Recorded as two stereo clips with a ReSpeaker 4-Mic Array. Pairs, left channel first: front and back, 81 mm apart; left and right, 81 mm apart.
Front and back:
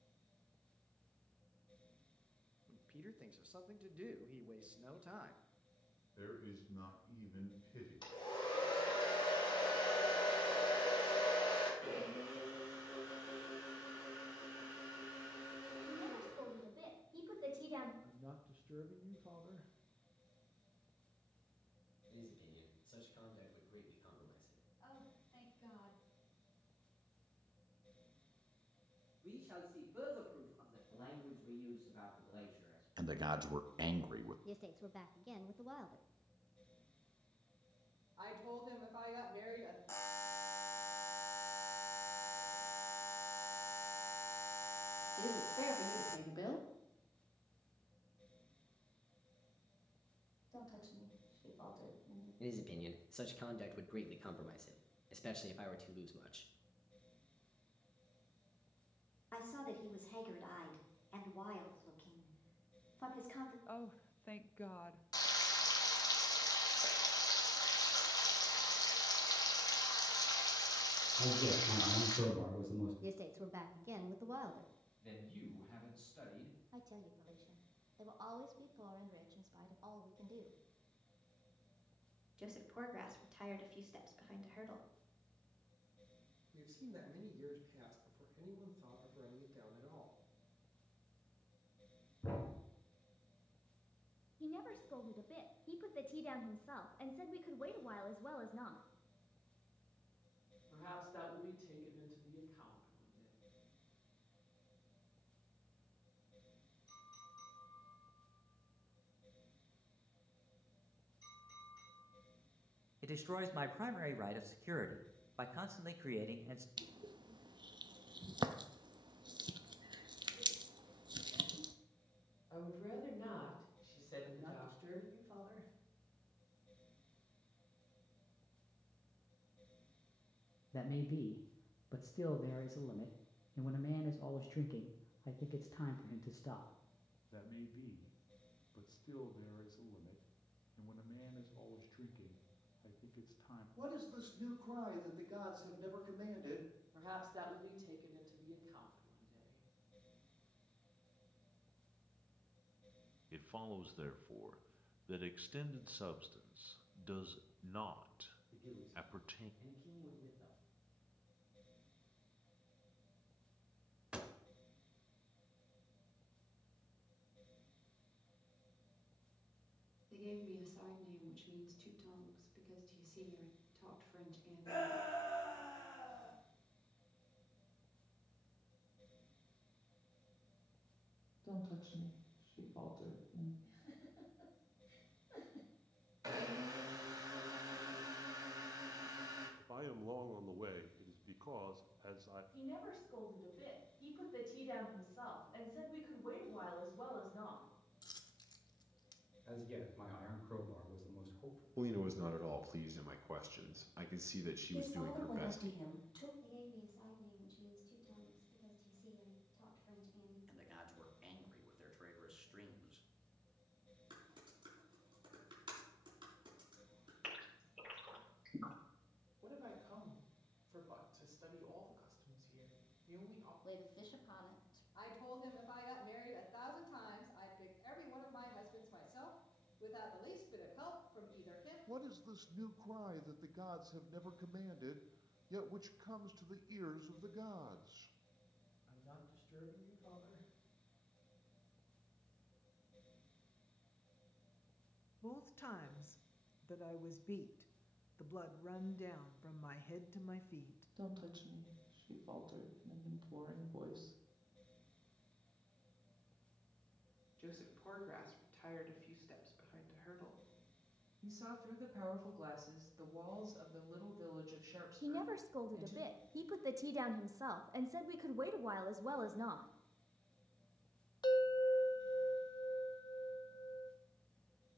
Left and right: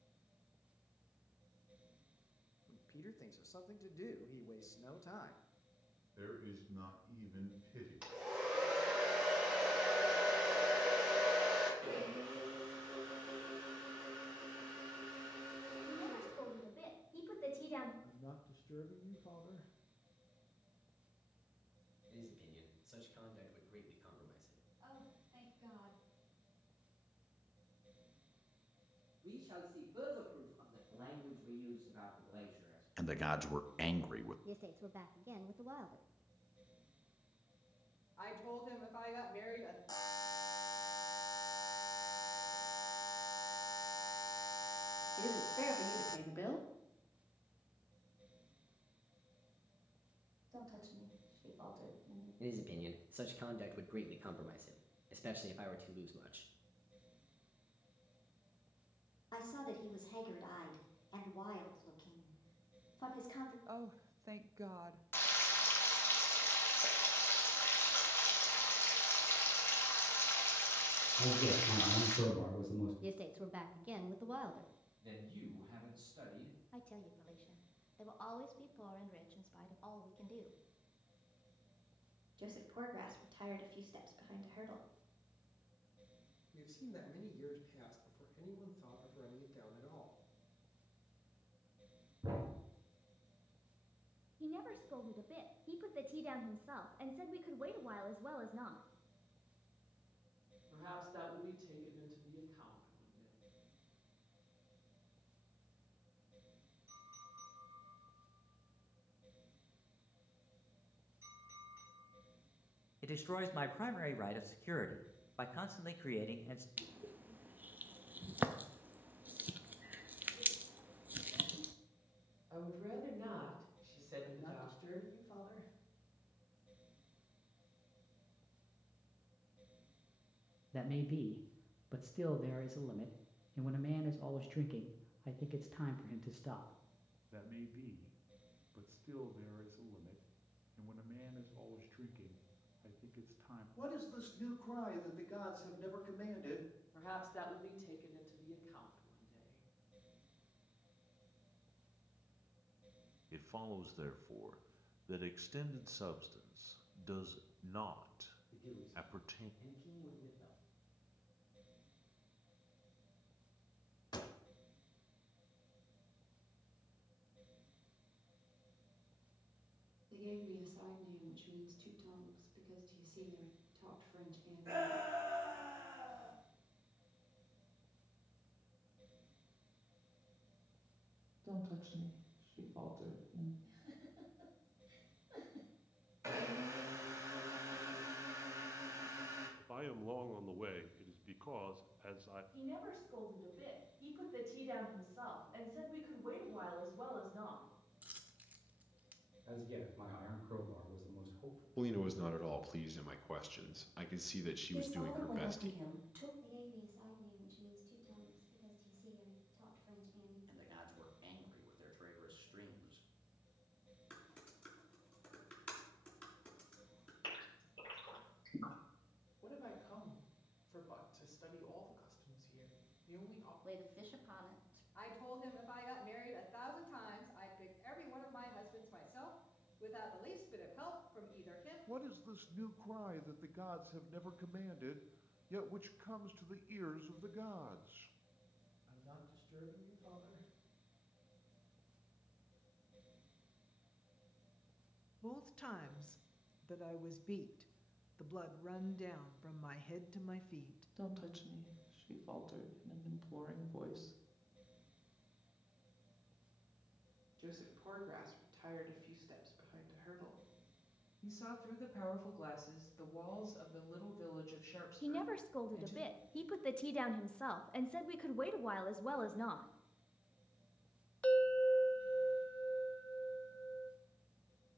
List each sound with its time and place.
2.7 s a man speaking: 110° left, 0.9 m
6.2 s a man speaking: 40° right, 3 m
8.0 s a hair dryer: 15° right, 3 m
11.8 s a blender: 50° right, 5.5 m
15.9 s a woman speaking: 150° left, 3.5 m
18.0 s a man speaking: 110° left, 0.8 m
22.1 s a man speaking: 5° right, 3.5 m
24.8 s a woman speaking: 50° right, 6 m
29.2 s a man speaking: 105° right, 2.5 m
30.9 s a man speaking: 30° right, 6 m
33.0 s a man speaking: straight behind, 0.6 m
34.5 s a woman speaking: 95° right, 0.5 m
38.2 s a woman speaking: 150° left, 3 m
39.9 s a buzzer: 55° left, 0.5 m
45.2 s a woman speaking: 35° left, 1.8 m
50.5 s a woman speaking: 45° right, 4 m
52.4 s a man speaking: 70° right, 0.8 m
59.3 s a woman speaking: 65° left, 2.5 m
63.7 s a woman speaking: 65° right, 0.5 m
65.1 s frying: 30° left, 1.3 m
71.2 s a man speaking: 115° left, 2.5 m
73.0 s a woman speaking: 150° right, 1.0 m
75.0 s a man speaking: 75° right, 5 m
76.7 s a woman speaking: 160° left, 1.4 m
82.4 s a woman speaking: 100° right, 2 m
86.5 s a man speaking: 135° left, 4 m
92.2 s a thud: 55° right, 2.5 m
94.4 s a woman speaking: 50° right, 0.8 m
100.7 s a woman speaking: 65° right, 6 m
106.9 s a clink: 40° right, 6.5 m
113.0 s a man speaking: 135° left, 0.9 m
116.8 s crushing: 160° right, 0.5 m
122.5 s a woman speaking: 40° right, 4 m
124.2 s a man speaking: 120° left, 2 m
130.7 s a man speaking: 5° right, 0.8 m
137.3 s a man speaking: 30° right, 1.3 m
143.8 s a man speaking: 155° left, 3.5 m
146.9 s a woman speaking: 150° left, 3 m
153.3 s a man speaking: 120° right, 0.6 m
158.5 s a man speaking: 115° left, 2.5 m
164.1 s a pop: 105° left, 0.9 m
170.1 s a woman speaking: 85° right, 3.5 m
174.7 s a shout: 40° right, 6.5 m
181.4 s a woman speaking: 35° right, 1.7 m
183.6 s a giggle: 55° right, 3.5 m
186.2 s a blender: 140° right, 2.5 m
189.6 s a man speaking: 160° right, 0.7 m
192.5 s a woman speaking: 35° right, 5.5 m
198.0 s a dropped coin: 20° right, 0.8 m
199.4 s a man speaking: 80° right, 4 m
201.8 s a man speaking: 175° right, 1.0 m
204.7 s a woman speaking: 30° right, 4.5 m
206.4 s a woman speaking: 35° right, 5.5 m
210.5 s a man speaking: 100° right, 1.7 m
214.1 s typing on a keyboard: 165° left, 3 m
217.2 s a gasp: 100° left, 4.5 m
219.4 s a woman speaking: 135° left, 3 m
223.6 s a woman speaking: 20° right, 1.8 m
224.9 s a woman speaking: 20° left, 2.0 m
231.9 s a man speaking: 150° right, 0.6 m
238.9 s a man speaking: 55° right, 4.5 m
245.2 s a woman speaking: 25° left, 0.6 m
251.0 s a woman speaking: 175° right, 1.4 m
257.4 s a woman speaking: 70° right, 2.5 m
261.2 s a woman speaking: 135° left, 1.8 m
265.0 s a woman speaking: 160° left, 0.8 m
271.2 s a bell: 20° left, 0.6 m